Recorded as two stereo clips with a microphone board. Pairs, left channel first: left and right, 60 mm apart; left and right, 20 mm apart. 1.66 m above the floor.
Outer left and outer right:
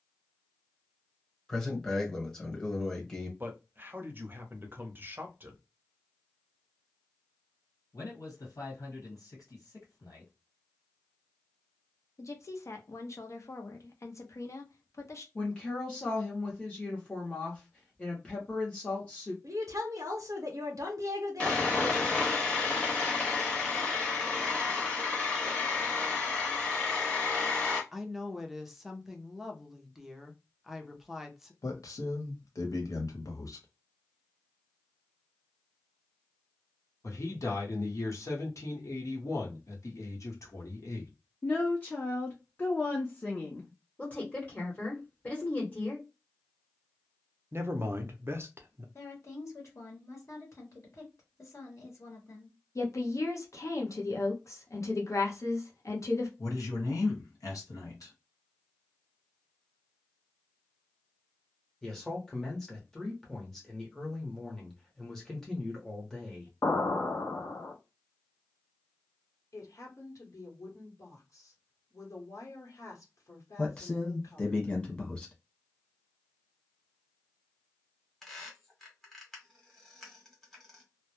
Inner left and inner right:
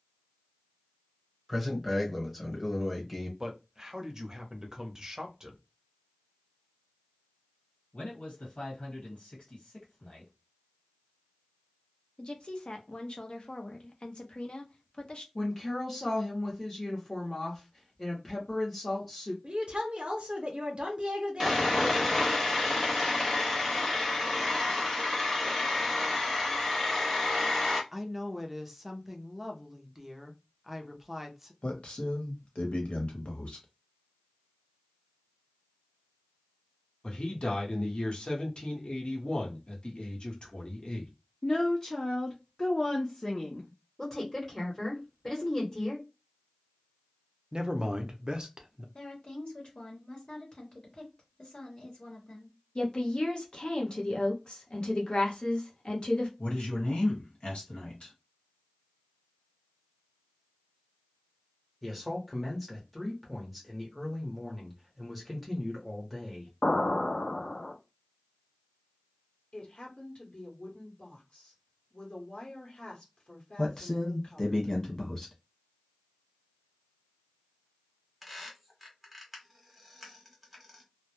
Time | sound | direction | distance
1.5 | a man speaking | 10° left (ahead or behind) | 1.1 m
3.4 | a man speaking | 35° right (ahead or behind) | 0.6 m
7.9 | a man speaking | 75° left (ahead or behind) | 1.3 m
12.2 | a woman speaking | 55° left (ahead or behind) | 0.6 m
15.3 | a woman speaking | 15° left (ahead or behind) | 0.8 m
19.4 | a woman speaking | 65° right (ahead or behind) | 0.6 m
21.4 | sawing | 15° left (ahead or behind) | 0.8 m
27.9 | a woman speaking | 5° right (ahead or behind) | 0.5 m
31.6 | a man speaking | 70° left (ahead or behind) | 0.9 m
37.0 | a man speaking | 60° left (ahead or behind) | 1.0 m
41.4 | a woman speaking | 25° left (ahead or behind) | 0.5 m
44.0 | a woman speaking | 25° left (ahead or behind) | 1.0 m
47.5 | a man speaking | 45° right (ahead or behind) | 0.5 m
49.0 | a woman speaking | 55° left (ahead or behind) | 0.9 m
52.8 | a woman speaking | 60° left (ahead or behind) | 0.8 m
56.4 | a man speaking | 80° left | 1.4 m
61.8 | a man speaking | 5° left (ahead or behind) | 0.8 m
66.6 | an explosion | 55° left (ahead or behind) | 0.6 m
69.5 | a woman speaking | 65° left (ahead or behind) | 1.1 m
73.6 | a man speaking | 15° left (ahead or behind) | 1.2 m
78.2 | a squeak | 5° left (ahead or behind) | 1.1 m